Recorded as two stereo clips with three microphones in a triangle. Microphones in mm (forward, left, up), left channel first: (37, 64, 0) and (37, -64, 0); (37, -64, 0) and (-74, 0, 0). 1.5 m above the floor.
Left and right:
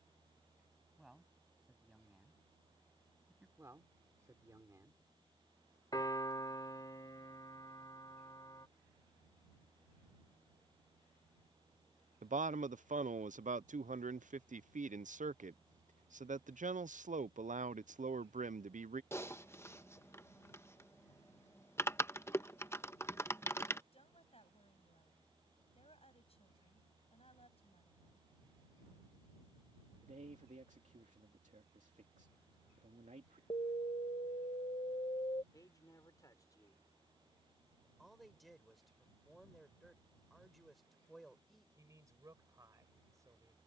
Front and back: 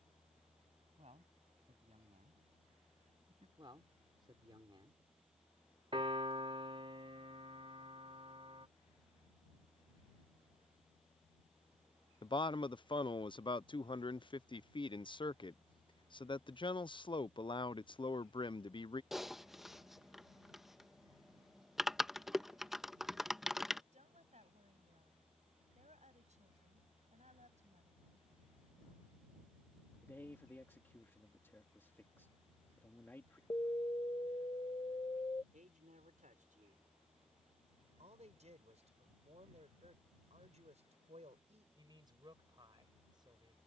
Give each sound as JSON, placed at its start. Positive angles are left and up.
{"t": 1.0, "sound": "a man speaking", "azimuth_deg": -175}
{"t": 3.6, "sound": "a man speaking", "azimuth_deg": -155}
{"t": 5.9, "sound": "a piano", "azimuth_deg": 135}
{"t": 12.2, "sound": "a man speaking", "azimuth_deg": -85}
{"t": 19.1, "sound": "typing on a keyboard", "azimuth_deg": 65}
{"t": 23.9, "sound": "a woman speaking", "azimuth_deg": 125}
{"t": 30.0, "sound": "a man speaking", "azimuth_deg": -105}
{"t": 33.5, "sound": "an alarm", "azimuth_deg": 40}
{"t": 35.5, "sound": "a man speaking", "azimuth_deg": 150}
{"t": 38.0, "sound": "a man speaking", "azimuth_deg": 180}
{"t": 41.8, "sound": "a man speaking", "azimuth_deg": -155}